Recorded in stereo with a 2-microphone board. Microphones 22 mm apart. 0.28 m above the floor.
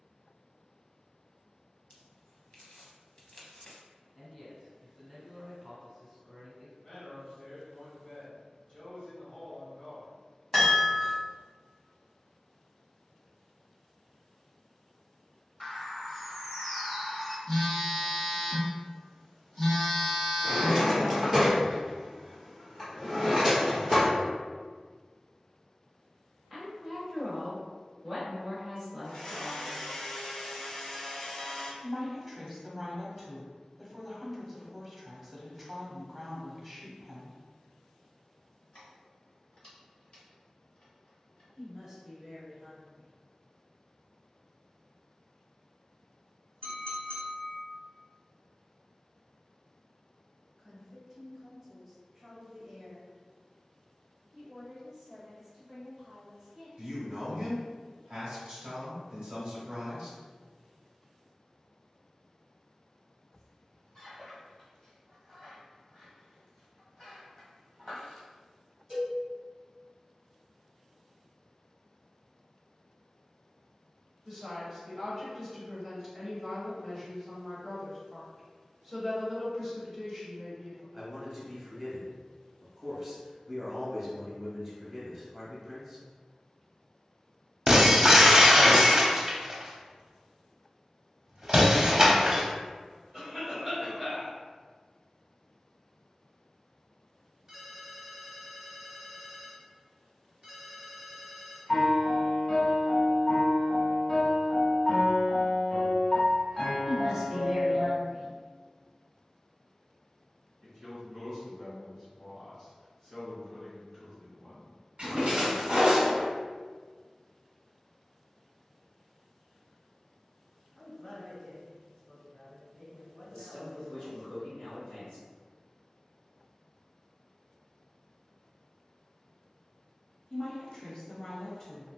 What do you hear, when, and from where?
1.9 s a crack: 45° left (ahead or behind), 0.7 m
4.2 s a man speaking: 15° left (ahead or behind), 1.6 m
6.8 s a man speaking: 40° left (ahead or behind), 1.8 m
10.5 s a chime: 15° left (ahead or behind), 1.4 m
15.6 s a bird: 10° left (ahead or behind), 0.8 m
17.5 s a phone buzzing: 10° left (ahead or behind), 1.1 m
20.4 s a drawer: centre (ahead or behind), 1.4 m
26.5 s a woman speaking: 5° left (ahead or behind), 0.9 m
29.0 s a blender: 45° left (ahead or behind), 0.7 m
31.8 s a woman speaking: 5° left (ahead or behind), 1.3 m
38.7 s keys jangling: 55° left (ahead or behind), 1.5 m
41.6 s a woman speaking: 15° right (ahead or behind), 1.0 m
46.6 s a clink: 60° left (ahead or behind), 1.7 m
50.6 s a woman speaking: 10° right (ahead or behind), 1.4 m
54.3 s a woman speaking: 5° right (ahead or behind), 1.4 m
56.8 s a man speaking: 30° right (ahead or behind), 1.6 m
63.3 s a squeak: 30° left (ahead or behind), 1.5 m
68.9 s a cowbell: 20° right (ahead or behind), 1.6 m
74.2 s a woman speaking: 5° left (ahead or behind), 1.0 m
80.9 s a man speaking: 10° right (ahead or behind), 1.2 m
87.7 s breaking glass: 25° right (ahead or behind), 0.5 m
93.1 s a cough: 5° right (ahead or behind), 1.3 m
97.5 s a ringtone: 20° right (ahead or behind), 1.3 m
101.7 s a piano: 30° left (ahead or behind), 1.2 m
106.9 s a woman speaking: 20° right (ahead or behind), 1.0 m
110.6 s a man speaking: 25° left (ahead or behind), 1.6 m
115.0 s a splash: 60° right (ahead or behind), 1.1 m
120.8 s a man speaking: 25° left (ahead or behind), 1.6 m
123.3 s a man speaking: 40° left (ahead or behind), 1.7 m
130.3 s a woman speaking: 25° left (ahead or behind), 0.9 m